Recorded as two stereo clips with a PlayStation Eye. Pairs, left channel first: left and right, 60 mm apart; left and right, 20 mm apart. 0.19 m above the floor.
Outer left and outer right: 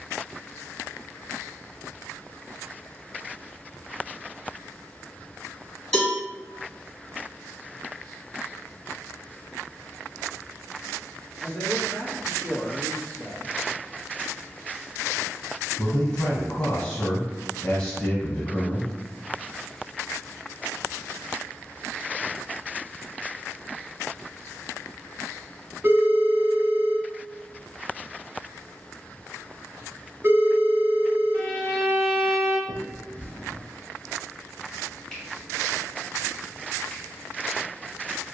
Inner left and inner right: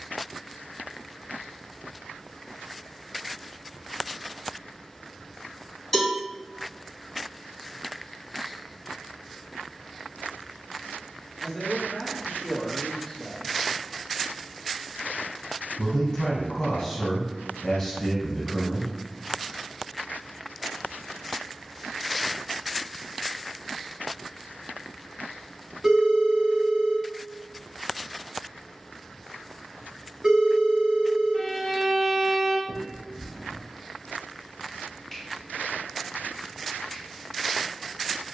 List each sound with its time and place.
5.9 s a cowbell: 5° left (ahead or behind), 1.3 m
11.4 s a man speaking: 15° left (ahead or behind), 1.5 m
15.8 s a man speaking: 15° left (ahead or behind), 1.2 m
25.8 s a phone ringing: 45° right (ahead or behind), 1.1 m
31.3 s a violin: 15° left (ahead or behind), 1.2 m
32.7 s a finger snap: 10° left (ahead or behind), 1.2 m